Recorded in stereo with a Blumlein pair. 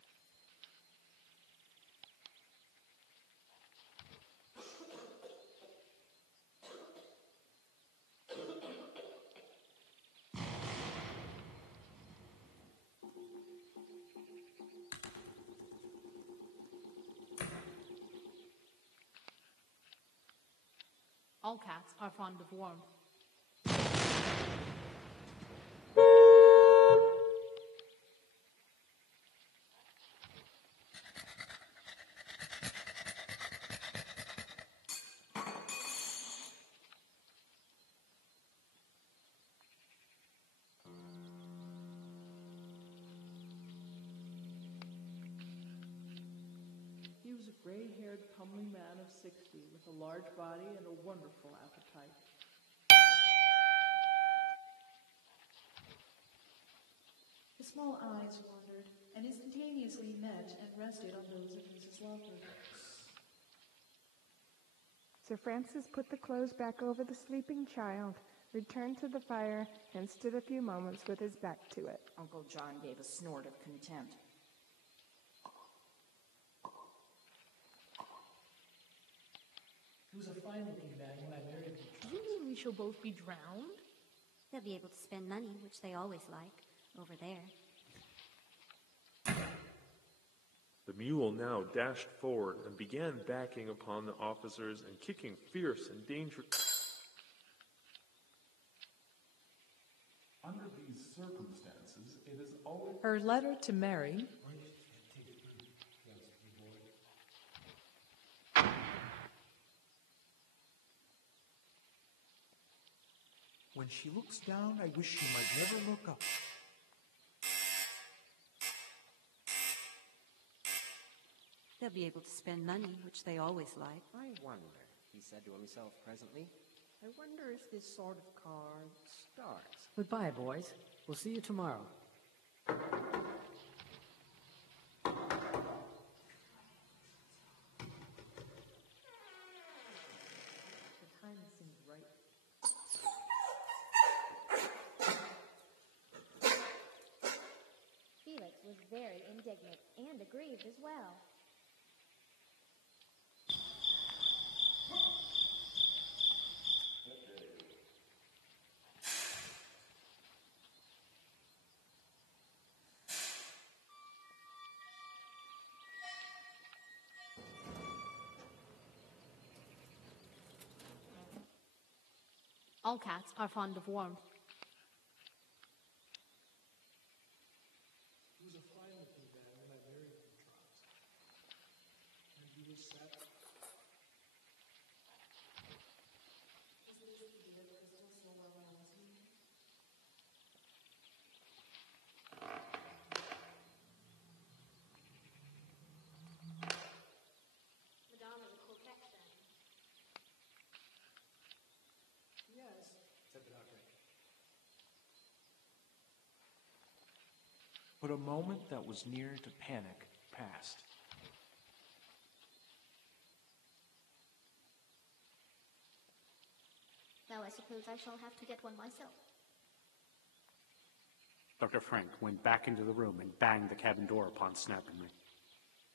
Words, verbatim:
All cats are fond of warmth. He was a gray-haired, comely man of sixty with a large body and a wonderful appetite. His small eyes wandered and instantaneously met and rested on those of Missus Lawford. Sir Francis put the clothes back over the sleeping child, returned to the fire, and stood a few moments with his back to it. Uncle John gave a snort of contempt. He was a fine-looking man when I married him. Do you mean we shall both be drowned? They'll be able to spend money, which they always like, over there. The mule now dashed forward and began backing upon the officers and kicking fierce and dangerous. Under these circumstances, it is always... Her letter to Mary... When she looks down, I wish she might never look up. They'll be able to spend money, which they always like. I wonder, he said to himself presently, I wonder if this sort of car starts. Goodbye, boys. We'll see you tomorrow. Was very indignant and aggrieved as well. All cats are fond of warmth. But a moment that was near to panic passed. Now I suppose I shall have to get one myself. Doctor Frank went back into the room and banged the cabin door upon snapping me.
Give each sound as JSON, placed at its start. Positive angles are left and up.
{"t": 4.5, "sound": "a cough", "azimuth_deg": 5, "distance_m": 9.5}
{"t": 10.3, "sound": "an explosion", "azimuth_deg": -10, "distance_m": 5.0}
{"t": 13.0, "sound": "typing on a keyboard", "azimuth_deg": 65, "distance_m": 2.0}
{"t": 17.4, "sound": "a door slam", "azimuth_deg": 55, "distance_m": 4.0}
{"t": 21.4, "sound": "a woman speaking", "azimuth_deg": -5, "distance_m": 1.5}
{"t": 23.6, "sound": "an explosion", "azimuth_deg": -5, "distance_m": 0.5}
{"t": 26.0, "sound": "a car horn", "azimuth_deg": 30, "distance_m": 2.0}
{"t": 30.9, "sound": "breathing", "azimuth_deg": 20, "distance_m": 0.9}
{"t": 34.9, "sound": "a clunk", "azimuth_deg": 25, "distance_m": 2.5}
{"t": 40.9, "sound": "a piano", "azimuth_deg": 30, "distance_m": 3.5}
{"t": 47.2, "sound": "a woman speaking", "azimuth_deg": -15, "distance_m": 1.9}
{"t": 52.9, "sound": "a piano", "azimuth_deg": -55, "distance_m": 0.8}
{"t": 57.6, "sound": "a woman speaking", "azimuth_deg": 55, "distance_m": 3.0}
{"t": 62.4, "sound": "whispering", "azimuth_deg": 30, "distance_m": 7.5}
{"t": 65.2, "sound": "a woman speaking", "azimuth_deg": -25, "distance_m": 0.5}
{"t": 72.2, "sound": "a woman speaking", "azimuth_deg": -30, "distance_m": 1.9}
{"t": 75.5, "sound": "a pop", "azimuth_deg": -35, "distance_m": 4.0}
{"t": 80.1, "sound": "a man speaking", "azimuth_deg": 10, "distance_m": 7.0}
{"t": 82.0, "sound": "a woman speaking", "azimuth_deg": -25, "distance_m": 1.0}
{"t": 84.5, "sound": "a woman speaking", "azimuth_deg": -10, "distance_m": 1.3}
{"t": 87.8, "sound": "tearing paper", "azimuth_deg": 10, "distance_m": 4.5}
{"t": 89.2, "sound": "a door slam", "azimuth_deg": -25, "distance_m": 7.0}
{"t": 90.9, "sound": "a man speaking", "azimuth_deg": 5, "distance_m": 1.2}
{"t": 96.5, "sound": "breaking glass", "azimuth_deg": 5, "distance_m": 8.0}
{"t": 100.4, "sound": "a man speaking", "azimuth_deg": -10, "distance_m": 5.5}
{"t": 103.0, "sound": "a woman speaking", "azimuth_deg": 40, "distance_m": 0.7}
{"t": 104.4, "sound": "a man speaking", "azimuth_deg": -50, "distance_m": 6.5}
{"t": 108.5, "sound": "an explosion", "azimuth_deg": -55, "distance_m": 0.7}
{"t": 113.8, "sound": "a man speaking", "azimuth_deg": 60, "distance_m": 0.6}
{"t": 115.2, "sound": "a doorbell", "azimuth_deg": -35, "distance_m": 4.5}
{"t": 121.8, "sound": "a woman speaking", "azimuth_deg": -55, "distance_m": 0.6}
{"t": 124.1, "sound": "a man speaking", "azimuth_deg": -50, "distance_m": 1.2}
{"t": 130.0, "sound": "a man speaking", "azimuth_deg": -20, "distance_m": 1.3}
{"t": 132.7, "sound": "knocking", "azimuth_deg": 40, "distance_m": 3.5}
{"t": 139.0, "sound": "a squeak", "azimuth_deg": 45, "distance_m": 3.0}
{"t": 141.0, "sound": "a woman speaking", "azimuth_deg": 35, "distance_m": 1.9}
{"t": 142.6, "sound": "a dog barking", "azimuth_deg": -60, "distance_m": 1.8}
{"t": 148.3, "sound": "a woman speaking", "azimuth_deg": -30, "distance_m": 1.1}
{"t": 153.5, "sound": "a dog barking", "azimuth_deg": 15, "distance_m": 4.0}
{"t": 157.1, "sound": "a rattle", "azimuth_deg": -5, "distance_m": 6.5}
{"t": 163.9, "sound": "a squeak", "azimuth_deg": 15, "distance_m": 5.0}
{"t": 167.4, "sound": "a cupboard door", "azimuth_deg": -15, "distance_m": 1.1}
{"t": 172.8, "sound": "a woman speaking", "azimuth_deg": 20, "distance_m": 0.7}
{"t": 178.4, "sound": "a man speaking", "azimuth_deg": -60, "distance_m": 4.0}
{"t": 183.2, "sound": "cutlery clinking", "azimuth_deg": 15, "distance_m": 2.5}
{"t": 186.9, "sound": "a woman speaking", "azimuth_deg": 65, "distance_m": 5.0}
{"t": 192.3, "sound": "a squeak", "azimuth_deg": -20, "distance_m": 1.9}
{"t": 198.1, "sound": "a woman speaking", "azimuth_deg": 40, "distance_m": 4.0}
{"t": 202.5, "sound": "a man speaking", "azimuth_deg": 30, "distance_m": 4.0}
{"t": 208.0, "sound": "a man speaking", "azimuth_deg": 30, "distance_m": 1.2}
{"t": 217.3, "sound": "a woman speaking", "azimuth_deg": 15, "distance_m": 2.0}
{"t": 221.6, "sound": "a man speaking", "azimuth_deg": 60, "distance_m": 0.5}